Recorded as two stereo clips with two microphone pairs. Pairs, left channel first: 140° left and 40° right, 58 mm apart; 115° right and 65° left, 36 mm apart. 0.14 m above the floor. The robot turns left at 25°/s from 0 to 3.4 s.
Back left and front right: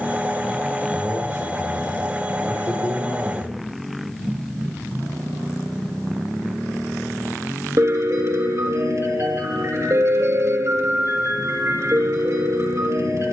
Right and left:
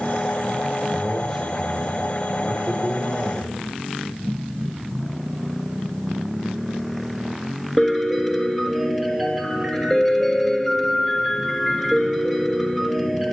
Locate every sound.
0.9 s a man speaking: 160° left, 3 m; by 3.6 s 95° left, 3 m
7.8 s a piano: 15° right, 3 m